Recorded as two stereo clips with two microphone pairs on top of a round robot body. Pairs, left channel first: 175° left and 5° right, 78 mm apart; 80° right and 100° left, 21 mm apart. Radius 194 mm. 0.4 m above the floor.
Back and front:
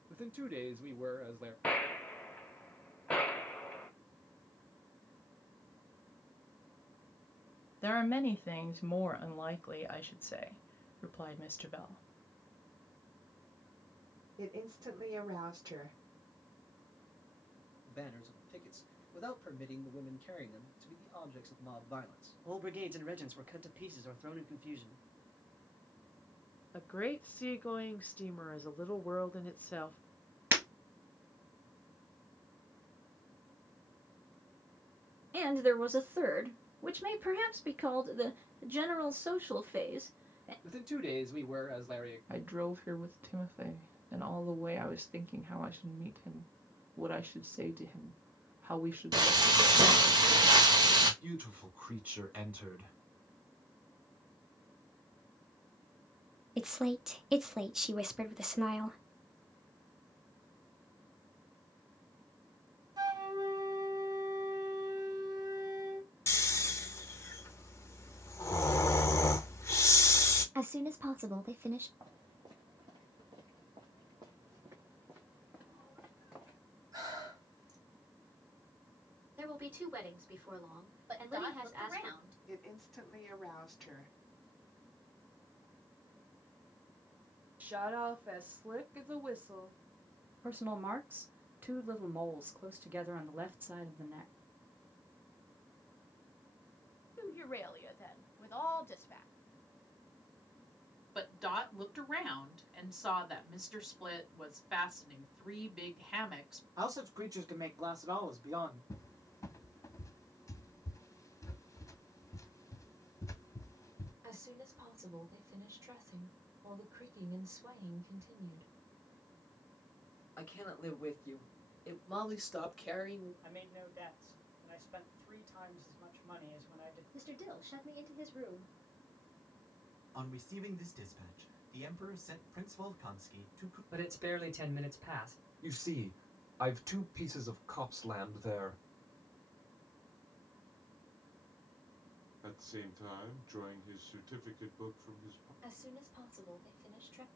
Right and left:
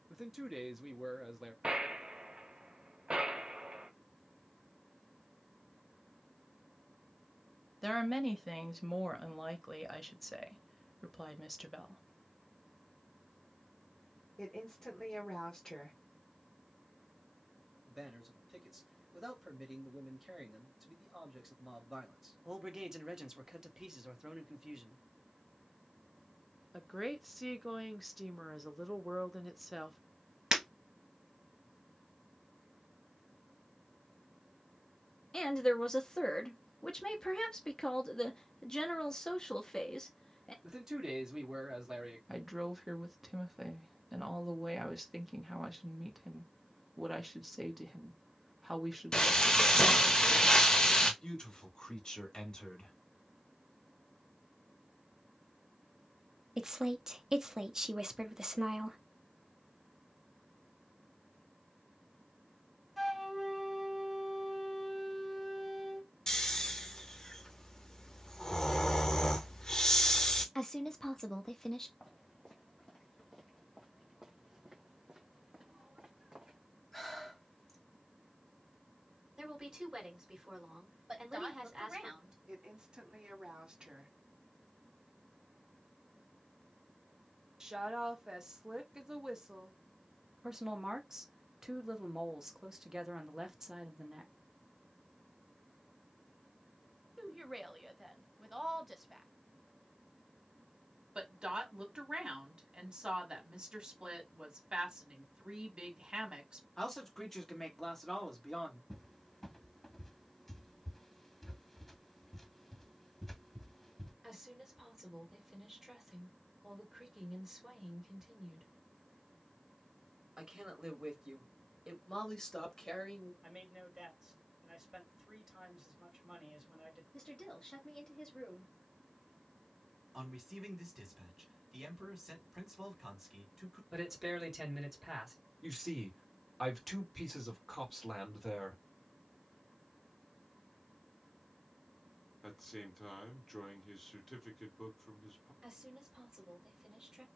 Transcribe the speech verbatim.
Within two days, we were, as Larry... There are many things more unlikely, I should say, replied Mister Bell. It instantly aroused her. Banners on tickets, without permitting the women carrying them to be the objects of mob violence. Whole brigades and regiments were cut to pieces or thrown in confusion. A great sea-going steamer is a little world in itself. And there was a third, which may perhaps be called the general social phase. Within two days we were, as Larry... I drove here with Timothy, and all the way I was thinking how I should meet him, what I should say to him, how we should... A beautiful creature entered. It's late, it's late, she whispered with a smile. As soon as possible, they finished. There will be two weddings before long, but and Liddy has asked around. It instantly aroused her. Shot off as slick as a whistle. Personal marks, two little moles close together on the left side of the neck. To Euralia, then, with all dispatch. But Dot looked around and saw that Mister Split was fastening three big hammocks. How such creatures can make glass at all is beyond. As soon as possible, they finished dressing, while the creaking and swaying continued. I cannot live with you. It Molly stopped carrying... I made no debts, and I spent three times as much money as when I did... Mister Dill shut me into his room. On receiving this dispatch, the Emperor sent Prince Volkansky to... But it's barely ten minutes past. You see, I've two pieces of copse land there. At the same time, drawing his certificate book from his pocket. As soon as possible, they finished...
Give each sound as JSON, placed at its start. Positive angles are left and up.
{"t": 0.1, "sound": "a man speaking", "azimuth_deg": 45, "distance_m": 0.8}
{"t": 1.6, "sound": "a gunshot", "azimuth_deg": 100, "distance_m": 0.8}
{"t": 7.8, "sound": "a woman speaking", "azimuth_deg": -165, "distance_m": 1.0}
{"t": 14.4, "sound": "a woman speaking", "azimuth_deg": -25, "distance_m": 1.4}
{"t": 17.9, "sound": "a man speaking", "azimuth_deg": 175, "distance_m": 1.3}
{"t": 22.4, "sound": "a man speaking", "azimuth_deg": 60, "distance_m": 1.3}
{"t": 26.7, "sound": "a woman speaking", "azimuth_deg": -170, "distance_m": 0.8}
{"t": 30.5, "sound": "breaking glass", "azimuth_deg": 55, "distance_m": 2.0}
{"t": 35.3, "sound": "a woman speaking", "azimuth_deg": -55, "distance_m": 0.9}
{"t": 40.6, "sound": "a man speaking", "azimuth_deg": 75, "distance_m": 1.5}
{"t": 42.3, "sound": "a woman speaking", "azimuth_deg": 35, "distance_m": 1.1}
{"t": 49.1, "sound": "frying", "azimuth_deg": -30, "distance_m": 0.8}
{"t": 51.2, "sound": "a man speaking", "azimuth_deg": -65, "distance_m": 1.6}
{"t": 56.6, "sound": "a woman speaking", "azimuth_deg": 80, "distance_m": 0.9}
{"t": 63.0, "sound": "a flute", "azimuth_deg": 20, "distance_m": 1.0}
{"t": 66.3, "sound": "snoring", "azimuth_deg": -130, "distance_m": 0.5}
{"t": 70.5, "sound": "a woman speaking", "azimuth_deg": -35, "distance_m": 0.9}
{"t": 72.0, "sound": "footsteps", "azimuth_deg": -40, "distance_m": 1.3}
{"t": 76.9, "sound": "breathing", "azimuth_deg": 5, "distance_m": 2.0}
{"t": 79.4, "sound": "a woman speaking", "azimuth_deg": 60, "distance_m": 2.5}
{"t": 81.1, "sound": "a woman speaking", "azimuth_deg": 55, "distance_m": 2.5}
{"t": 82.5, "sound": "a woman speaking", "azimuth_deg": 90, "distance_m": 1.9}
{"t": 87.6, "sound": "a woman speaking", "azimuth_deg": 60, "distance_m": 1.3}
{"t": 90.4, "sound": "a woman speaking", "azimuth_deg": 55, "distance_m": 1.3}
{"t": 97.2, "sound": "a woman speaking", "azimuth_deg": 180, "distance_m": 1.0}
{"t": 101.2, "sound": "a woman speaking", "azimuth_deg": 80, "distance_m": 1.9}
{"t": 106.8, "sound": "a man speaking", "azimuth_deg": 0, "distance_m": 1.7}
{"t": 108.9, "sound": "a cupboard door", "azimuth_deg": -155, "distance_m": 0.8}
{"t": 114.2, "sound": "a woman speaking", "azimuth_deg": 40, "distance_m": 2.0}
{"t": 120.4, "sound": "a man speaking", "azimuth_deg": 125, "distance_m": 1.4}
{"t": 122.0, "sound": "a woman speaking", "azimuth_deg": -105, "distance_m": 1.5}
{"t": 123.4, "sound": "a man speaking", "azimuth_deg": 50, "distance_m": 2.5}
{"t": 127.1, "sound": "a woman speaking", "azimuth_deg": -40, "distance_m": 1.6}
{"t": 130.1, "sound": "a man speaking", "azimuth_deg": 40, "distance_m": 2.5}
{"t": 133.9, "sound": "a man speaking", "azimuth_deg": 35, "distance_m": 2.0}
{"t": 135.6, "sound": "a man speaking", "azimuth_deg": 15, "distance_m": 1.7}
{"t": 142.4, "sound": "a man speaking", "azimuth_deg": 10, "distance_m": 1.7}
{"t": 145.6, "sound": "a woman speaking", "azimuth_deg": 50, "distance_m": 2.0}